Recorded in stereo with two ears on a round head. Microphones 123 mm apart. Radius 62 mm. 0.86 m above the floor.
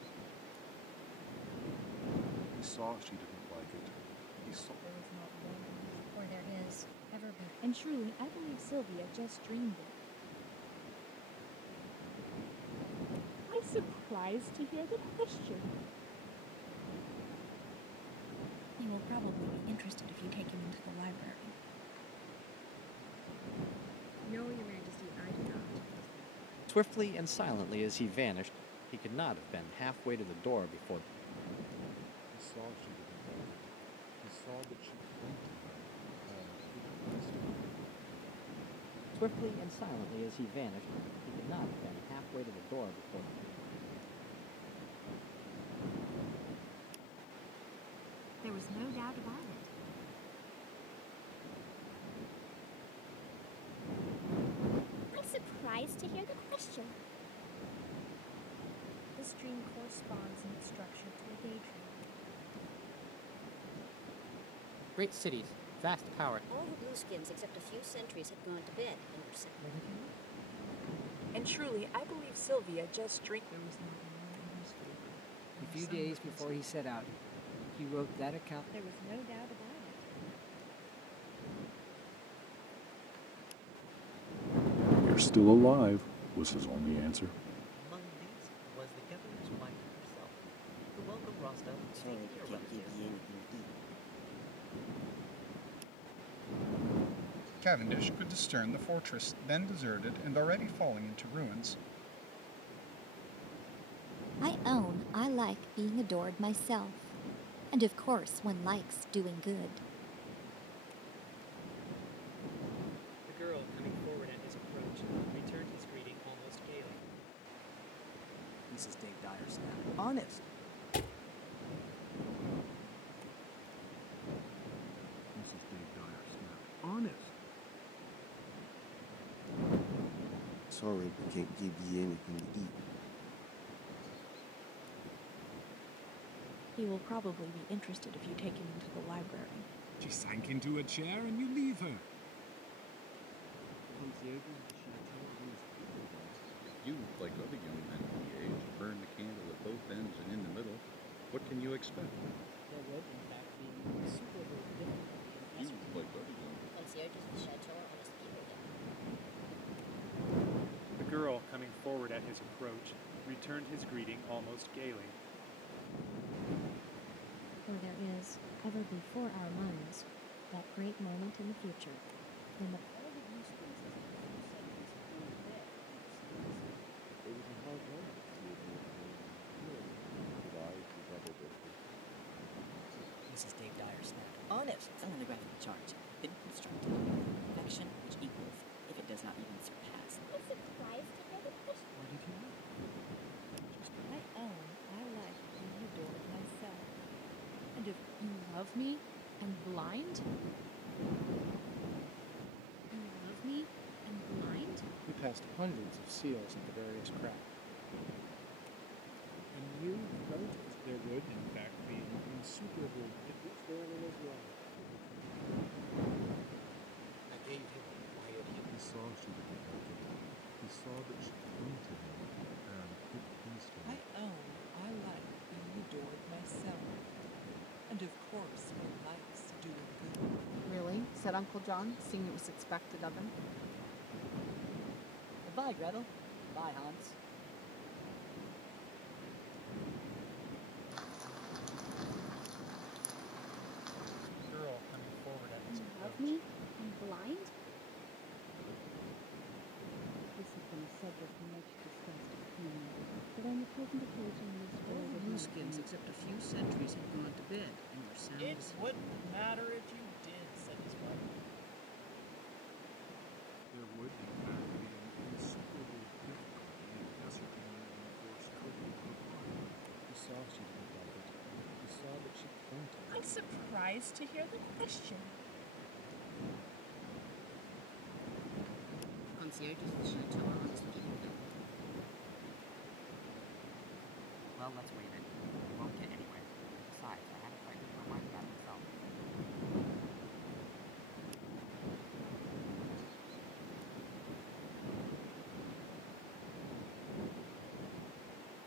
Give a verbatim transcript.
He saw she didn't like it. He saw... There was not one, or there is, ever been. And truly, I believe Sylvia just dreamed it. I'm surprised to hear the question. He will probably be interested if you take him into the library. No, Your Majesty, I do not. Swiftly and silently as he vanished, he could not have been halfway to the door before... He saw she didn't like it. He saw that she clung to him, and he promised her. Swiftly and silently as he vanished, he could not have been halfway to the door before... There was no doubt about it. I'm surprised to hear the question. This dream corresponds in its structure to a daydream. Great cities, vast power. All the Blueskins except a few sentries had gone to bed and were separated. And truly, I believe Sylvia just dreamed. There was not one in history. A few days before he set out, he wrote that account. There was no doubt about it. You're still alive, was his only answer. Among these was the governor's wife herself, to welcome Rostam to take care of anything to eat. Cavendish could discern the fortress, then deserted and already falling into ruins. I own I like being adored myself. And of course, one likes doing good. The girl, coming forward at his approach, returned his greeting almost gaily. Missus Dave Dyer's now. Honest! Missus Dave Dyer's now. Honest! Sorry, we can't give you anything to eat. He will probably be interested if you take him into the library. She sank into a chair and you leave her. You, like other young men of the age, burn the candle at both ends and in the middle. What can you expect? There would, in fact, be super difficult. You, like other young men. Concierges of the chateau are honest people down. The girl, coming forward at his approach, returned his greeting almost gaily. Or there is, ever before our minds, that great moment in the future, when the all the blue skins as a few centuries were dead. It was a hard moment to be able to rise to double distance. Missus Dave Dyer snapped. Honest! Phonographic charge, been constructed with perfection which equals, if it does not even surpass. I'm surprised to hear the question. What did you know? I own I like being adored myself. And if you love me and blind? You love me and blind? We passed hundreds of seals at the various craft. And you wrote it. There would, in fact, be an insuperable difference there as well. I gave him a quiet hint. He saw she didn't like it. He saw that she clung to him, and it pleased him. I own I like being adored myself. And of course, one likes doing good. Really? Said Uncle John, seeing it was expected of him. Goodbye, Gretel. Bye, Hans. The girl coming forward at his approach. You love me? I'm blind? This has been a subject much discussed between us, but on the present occasion this world of Blueskins, except a few sentries, had gone to bed and were sound. It wouldn't matter if you did, said his wife. There would, in fact, be an insuperable difficulty in ascertaining when the force could be applied. He saw she didn't like it. He saw that she clung to him. I'm surprised to hear the question. Concierges of the chateau are honest people down. Well, let's wait it. We won't get anywhere. Besides, I had a fight with my wife about myself.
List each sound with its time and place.
2.6 s a man speaking: 5° right (ahead or behind)
4.8 s a woman speaking: 15° right (ahead or behind)
6.2 s a woman speaking: 80° right
7.6 s a woman speaking: 45° right (ahead or behind)
13.5 s a woman speaking: 40° right (ahead or behind)
18.8 s a woman speaking: 70° right (ahead or behind)
24.2 s a woman speaking: 5° left (ahead or behind)
26.7 s a man speaking: 55° left (ahead or behind)
32.3 s a man speaking: 40° right (ahead or behind)
39.1 s a man speaking: 40° left (ahead or behind)
48.4 s a woman speaking: 15° right (ahead or behind)
55.1 s a woman speaking: 50° left (ahead or behind)
59.2 s a woman speaking: 15° right (ahead or behind)
65.0 s a man speaking: 30° right (ahead or behind)
66.5 s a woman speaking: 60° right (ahead or behind)
69.6 s a man speaking: 70° right (ahead or behind)
71.3 s a woman speaking: 15° right (ahead or behind)
73.5 s a woman speaking: 80° right
75.6 s a man speaking: centre (ahead or behind)
78.7 s a woman speaking: 15° right (ahead or behind)
85.0 s a man speaking: 25° right (ahead or behind)
87.8 s a man speaking: 10° right (ahead or behind)
91.9 s a man speaking: 55° left (ahead or behind)
97.6 s a man speaking: 80° right
104.4 s a woman speaking: 30° right (ahead or behind)
113.3 s a man speaking: 80° right
118.7 s a man speaking: 25° left (ahead or behind)
120.9 s a door slam: 70° left (ahead or behind)
125.3 s a man speaking: 15° left (ahead or behind)
130.7 s a man speaking: 20° left (ahead or behind)
136.8 s a woman speaking: 5° left (ahead or behind)
140.0 s a man speaking: 75° right (ahead or behind)
143.9 s a woman speaking: 55° right (ahead or behind)
146.6 s a man speaking: 10° left (ahead or behind)
152.7 s a man speaking: 35° right (ahead or behind)
155.3 s a man speaking: 40° left (ahead or behind)
156.7 s a woman speaking: 50° left (ahead or behind)
161.0 s a man speaking: 15° right (ahead or behind)
167.7 s a woman speaking: 50° left (ahead or behind)
172.9 s a woman speaking: 50° left (ahead or behind)
177.2 s a man speaking: 10° right (ahead or behind)
183.3 s a man speaking: 55° right (ahead or behind)
185.0 s a man speaking: 40° right (ahead or behind)
190.3 s a woman speaking: 40° left (ahead or behind)
191.9 s a man speaking: 15° right (ahead or behind)
194.1 s a woman speaking: 15° right (ahead or behind)
198.2 s a woman speaking: 25° right (ahead or behind)
202.9 s a woman speaking: 70° right (ahead or behind)
205.1 s a man speaking: 50° right (ahead or behind)
209.5 s a man speaking: 20° right (ahead or behind)
210.8 s a man speaking: 70° right (ahead or behind)
213.4 s a man speaking: 25° right (ahead or behind)
217.3 s a man speaking: 50° right (ahead or behind)
218.7 s a man speaking: 30° right (ahead or behind)
223.8 s a woman speaking: 50° right (ahead or behind)
230.7 s a woman speaking: 25° left (ahead or behind)
235.5 s a man speaking: 30° right (ahead or behind)
240.9 s frying: 5° right (ahead or behind)
244.4 s a man speaking: 30° right (ahead or behind)
245.7 s a woman speaking: 20° right (ahead or behind)
250.4 s a woman speaking: 45° right (ahead or behind)
254.8 s a woman speaking: 75° right (ahead or behind)
258.4 s a woman speaking: 55° right (ahead or behind)
263.7 s a man speaking: 20° right (ahead or behind)
270.1 s a man speaking: 45° right (ahead or behind)
273.1 s a woman speaking: 70° right (ahead or behind)
279.3 s a woman speaking: 85° right
284.6 s a man speaking: 10° right (ahead or behind)